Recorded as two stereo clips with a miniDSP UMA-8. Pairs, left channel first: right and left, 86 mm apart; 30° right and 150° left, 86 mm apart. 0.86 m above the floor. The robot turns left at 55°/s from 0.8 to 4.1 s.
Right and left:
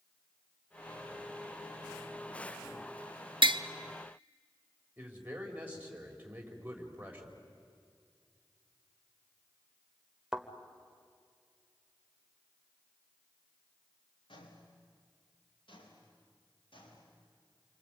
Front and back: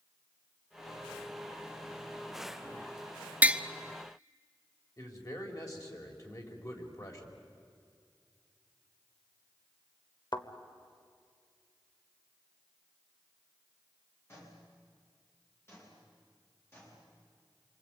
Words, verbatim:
It is very necessary to make a good impression.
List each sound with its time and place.
3.4 s tapping: 80° left, 0.7 m; by 3.6 s 70° left, 0.7 m
5.0 s a man speaking: 20° left, 4 m
10.3 s a thud: 5° left, 1.4 m
14.3 s footsteps: 90° right, 4.5 m